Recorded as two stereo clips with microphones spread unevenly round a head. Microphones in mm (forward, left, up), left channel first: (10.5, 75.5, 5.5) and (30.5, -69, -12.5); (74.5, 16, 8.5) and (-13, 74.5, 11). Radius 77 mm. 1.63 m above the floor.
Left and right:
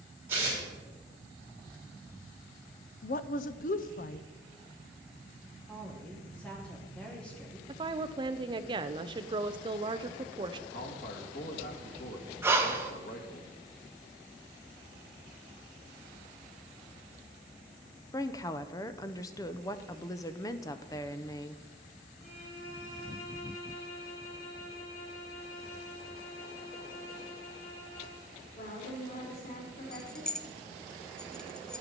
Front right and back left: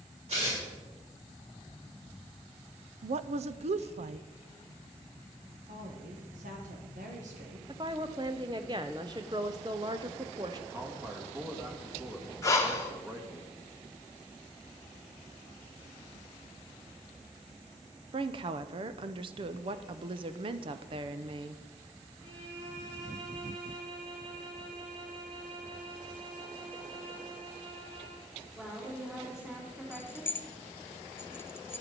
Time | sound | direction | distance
0.3 | tearing paper | 160° right | 3.5 m
3.0 | a woman speaking | 135° left | 0.6 m
5.7 | a woman speaking | straight behind | 1.8 m
7.7 | a woman speaking | 145° right | 0.6 m
10.7 | a man speaking | 80° left | 2 m
12.4 | breathing | 10° right | 1.3 m
18.1 | a woman speaking | 150° left | 0.6 m
22.2 | a violin | 140° left | 5 m
28.6 | a woman speaking | 65° left | 2 m
29.9 | keys jangling | 25° left | 0.6 m